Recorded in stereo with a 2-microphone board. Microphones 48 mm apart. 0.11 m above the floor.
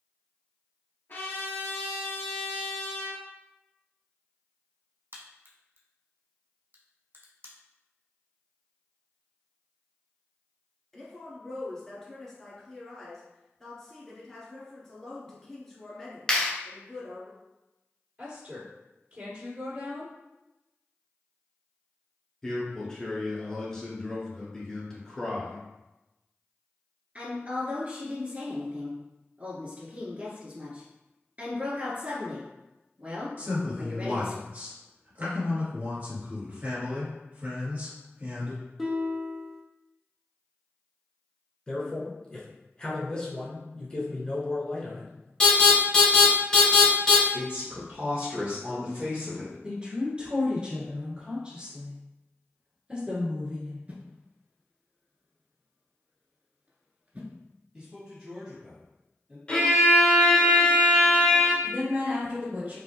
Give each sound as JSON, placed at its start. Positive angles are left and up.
{"t": 1.1, "sound": "a trumpet", "side_deg": 50, "distance_m": 1.3}
{"t": 5.1, "sound": "a crack", "side_deg": -55, "distance_m": 0.9}
{"t": 10.9, "sound": "a woman speaking", "side_deg": 10, "distance_m": 1.3}
{"t": 16.3, "sound": "a clap", "side_deg": 20, "distance_m": 0.9}
{"t": 18.2, "sound": "a woman speaking", "side_deg": -30, "distance_m": 1.8}
{"t": 22.4, "sound": "a man speaking", "side_deg": 15, "distance_m": 1.2}
{"t": 27.1, "sound": "a woman speaking", "side_deg": -30, "distance_m": 1.7}
{"t": 33.4, "sound": "a man speaking", "side_deg": -40, "distance_m": 2.0}
{"t": 38.8, "sound": "a guitar", "side_deg": 0, "distance_m": 1.0}
{"t": 41.7, "sound": "a man speaking", "side_deg": 20, "distance_m": 1.1}
{"t": 45.4, "sound": "an alarm", "side_deg": 20, "distance_m": 2.0}
{"t": 47.3, "sound": "a woman speaking", "side_deg": -25, "distance_m": 1.3}
{"t": 49.6, "sound": "a woman speaking", "side_deg": -25, "distance_m": 1.7}
{"t": 53.9, "sound": "a whoosh", "side_deg": -35, "distance_m": 0.7}
{"t": 57.7, "sound": "a man speaking", "side_deg": -15, "distance_m": 2.0}
{"t": 59.5, "sound": "a violin", "side_deg": 25, "distance_m": 1.4}
{"t": 61.6, "sound": "a woman speaking", "side_deg": -30, "distance_m": 1.8}